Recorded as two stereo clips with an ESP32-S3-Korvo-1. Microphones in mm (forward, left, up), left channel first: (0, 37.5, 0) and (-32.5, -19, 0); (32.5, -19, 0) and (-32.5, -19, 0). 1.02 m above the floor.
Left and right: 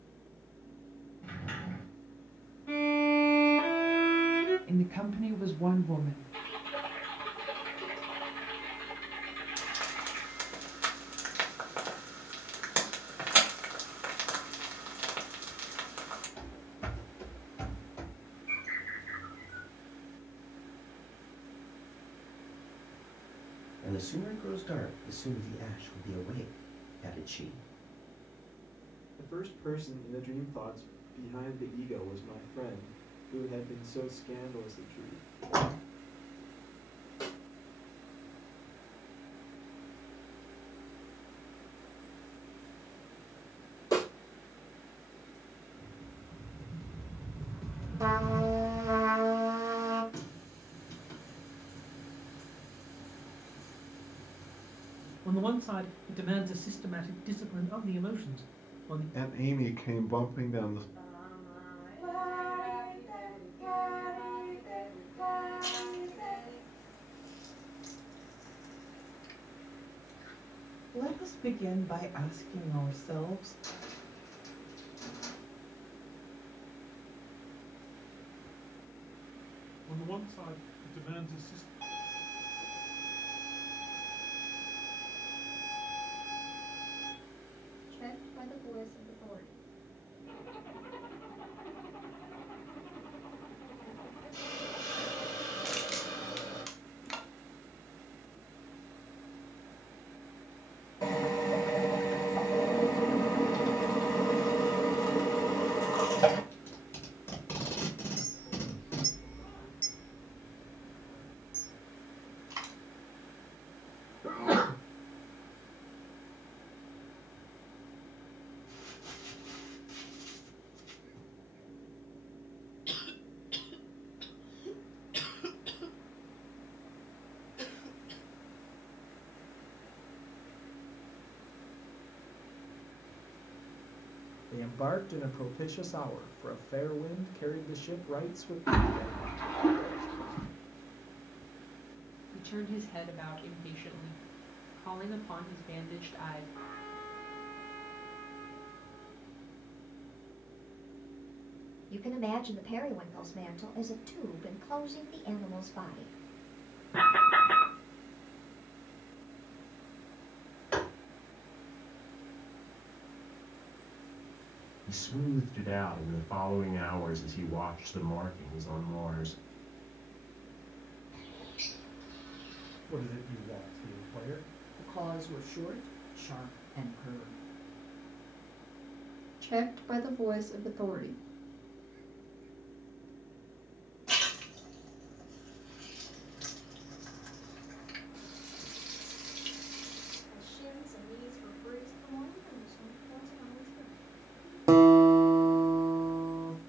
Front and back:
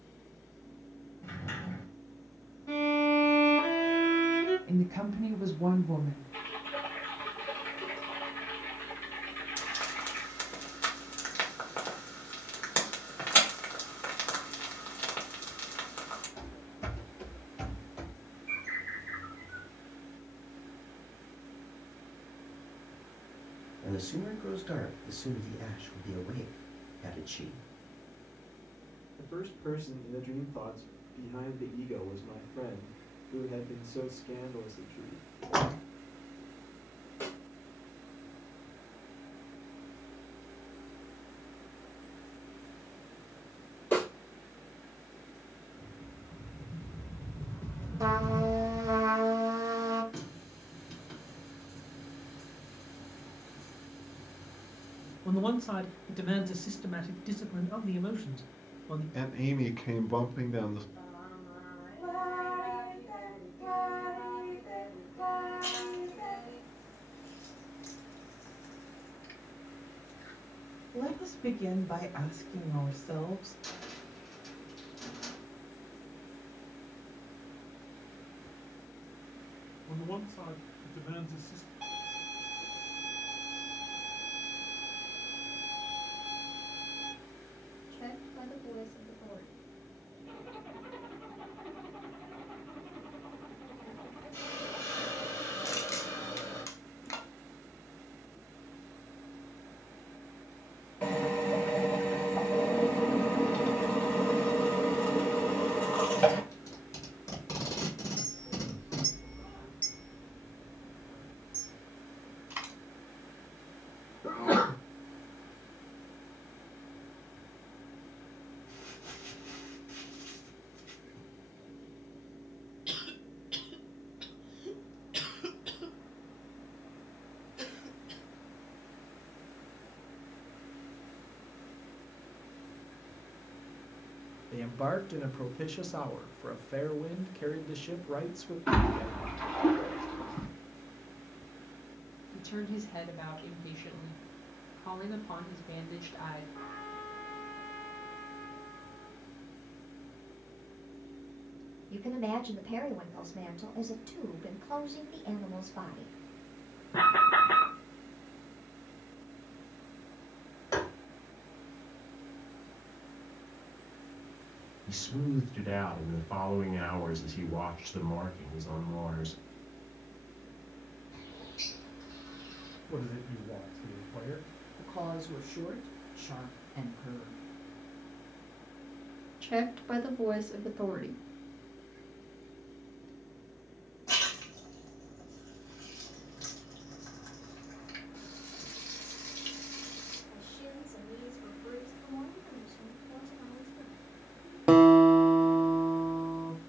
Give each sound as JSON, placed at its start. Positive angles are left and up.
{"t": 1.2, "sound": "a sliding door", "azimuth_deg": 5, "distance_m": 1.0}
{"t": 2.7, "sound": "a violin", "azimuth_deg": 10, "distance_m": 1.2}
{"t": 4.7, "sound": "a woman speaking", "azimuth_deg": 180, "distance_m": 0.8}
{"t": 6.3, "sound": "typing on a keyboard", "azimuth_deg": 45, "distance_m": 2.0}
{"t": 9.6, "sound": "frying", "azimuth_deg": -60, "distance_m": 1.0}
{"t": 16.4, "sound": "running footsteps", "azimuth_deg": -5, "distance_m": 1.6}
{"t": 18.5, "sound": "a bird", "azimuth_deg": 55, "distance_m": 1.9}
{"t": 23.8, "sound": "a man speaking", "azimuth_deg": 90, "distance_m": 2.0}
{"t": 29.2, "sound": "a man speaking", "azimuth_deg": 40, "distance_m": 2.0}
{"t": 35.4, "sound": "a splash", "azimuth_deg": -95, "distance_m": 0.9}
{"t": 37.2, "sound": "a snare drum", "azimuth_deg": 55, "distance_m": 2.5}
{"t": 43.9, "sound": "a snare drum", "azimuth_deg": 55, "distance_m": 1.9}
{"t": 45.8, "sound": "a rattle", "azimuth_deg": -35, "distance_m": 0.8}
{"t": 48.0, "sound": "a trumpet", "azimuth_deg": -155, "distance_m": 0.6}
{"t": 50.1, "sound": "a running tap", "azimuth_deg": 90, "distance_m": 1.5}
{"t": 55.2, "sound": "a man speaking", "azimuth_deg": -70, "distance_m": 0.6}
{"t": 59.1, "sound": "a man speaking", "azimuth_deg": 85, "distance_m": 0.5}
{"t": 61.0, "sound": "singing", "azimuth_deg": 0, "distance_m": 0.9}
{"t": 65.6, "sound": "a splash", "azimuth_deg": 45, "distance_m": 0.7}
{"t": 70.9, "sound": "a woman speaking", "azimuth_deg": 40, "distance_m": 1.6}
{"t": 73.6, "sound": "a cupboard door", "azimuth_deg": 85, "distance_m": 0.8}
{"t": 79.9, "sound": "a man speaking", "azimuth_deg": 0, "distance_m": 0.9}
{"t": 81.8, "sound": "a violin", "azimuth_deg": 105, "distance_m": 1.5}
{"t": 87.9, "sound": "a woman speaking", "azimuth_deg": 15, "distance_m": 1.6}
{"t": 90.2, "sound": "a zipper", "azimuth_deg": 85, "distance_m": 1.8}
{"t": 94.3, "sound": "a hiss", "azimuth_deg": 45, "distance_m": 1.2}
{"t": 95.6, "sound": "crushing", "azimuth_deg": -25, "distance_m": 0.5}
{"t": 101.0, "sound": "a drill", "azimuth_deg": 65, "distance_m": 1.1}
{"t": 106.5, "sound": "tape being pulled", "azimuth_deg": 10, "distance_m": 1.1}
{"t": 108.2, "sound": "a clink", "azimuth_deg": 115, "distance_m": 0.9}
{"t": 112.5, "sound": "a dropped coin", "azimuth_deg": -125, "distance_m": 1.1}
{"t": 114.2, "sound": "a sneeze", "azimuth_deg": -55, "distance_m": 1.3}
{"t": 118.7, "sound": "crumpling", "azimuth_deg": 60, "distance_m": 2.0}
{"t": 122.9, "sound": "a cough", "azimuth_deg": 110, "distance_m": 0.9}
{"t": 134.5, "sound": "a man speaking", "azimuth_deg": 85, "distance_m": 0.6}
{"t": 138.7, "sound": "a splash", "azimuth_deg": 75, "distance_m": 1.5}
{"t": 142.3, "sound": "a woman speaking", "azimuth_deg": -5, "distance_m": 1.0}
{"t": 146.5, "sound": "a trumpet", "azimuth_deg": 20, "distance_m": 1.6}
{"t": 151.9, "sound": "a woman speaking", "azimuth_deg": 120, "distance_m": 1.3}
{"t": 156.9, "sound": "an alarm", "azimuth_deg": 0, "distance_m": 0.8}
{"t": 160.7, "sound": "tapping", "azimuth_deg": -10, "distance_m": 1.6}
{"t": 164.9, "sound": "a man speaking", "azimuth_deg": 85, "distance_m": 1.9}
{"t": 171.1, "sound": "a bird", "azimuth_deg": 5, "distance_m": 1.3}
{"t": 172.9, "sound": "a man speaking", "azimuth_deg": -50, "distance_m": 0.7}
{"t": 174.8, "sound": "a woman speaking", "azimuth_deg": -130, "distance_m": 0.7}
{"t": 179.4, "sound": "a woman speaking", "azimuth_deg": -105, "distance_m": 0.8}
{"t": 184.1, "sound": "a splash", "azimuth_deg": -20, "distance_m": 1.2}
{"t": 188.1, "sound": "frying", "azimuth_deg": -50, "distance_m": 1.0}
{"t": 190.3, "sound": "a woman speaking", "azimuth_deg": 50, "distance_m": 2.0}
{"t": 192.0, "sound": "a woman speaking", "azimuth_deg": 80, "distance_m": 2.0}
{"t": 194.7, "sound": "a guitar", "azimuth_deg": -110, "distance_m": 0.5}